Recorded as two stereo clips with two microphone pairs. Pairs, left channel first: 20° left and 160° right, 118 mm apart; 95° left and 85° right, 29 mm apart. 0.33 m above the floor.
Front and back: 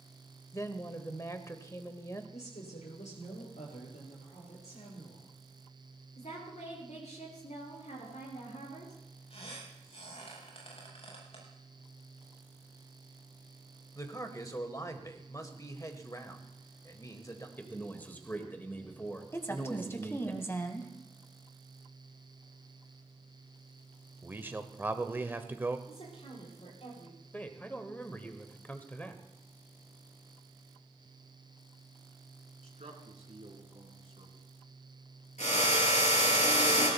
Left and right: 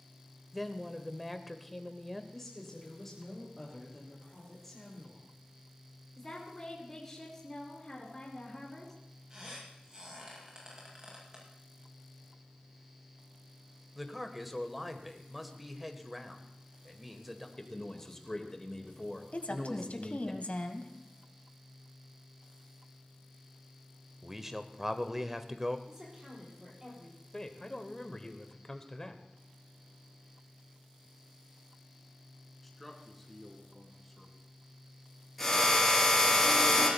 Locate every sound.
0.5 s a woman speaking: 5° left, 0.9 m
2.3 s a woman speaking: 20° left, 6.5 m
6.2 s a woman speaking: 25° left, 5.5 m
9.3 s a squeak: 15° right, 6 m
13.9 s a man speaking: straight ahead, 1.3 m
17.6 s a man speaking: 60° left, 1.5 m
19.3 s a woman speaking: 85° left, 1.6 m
24.2 s a man speaking: 130° right, 0.9 m
25.9 s a woman speaking: 15° right, 7.5 m
27.3 s a man speaking: 75° left, 1.0 m
32.6 s a man speaking: 175° right, 3 m
35.4 s a drill: 15° left, 4 m